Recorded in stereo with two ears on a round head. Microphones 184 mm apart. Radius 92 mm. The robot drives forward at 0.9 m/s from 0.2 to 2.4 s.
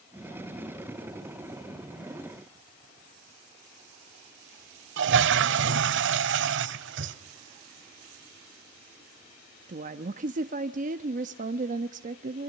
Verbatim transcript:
Do I look as if I did? He responded unexpectedly.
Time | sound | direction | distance
5.0 | a toilet flushing | 65° right (ahead or behind) | 0.9 m
9.7 | a woman speaking | 40° right (ahead or behind) | 0.9 m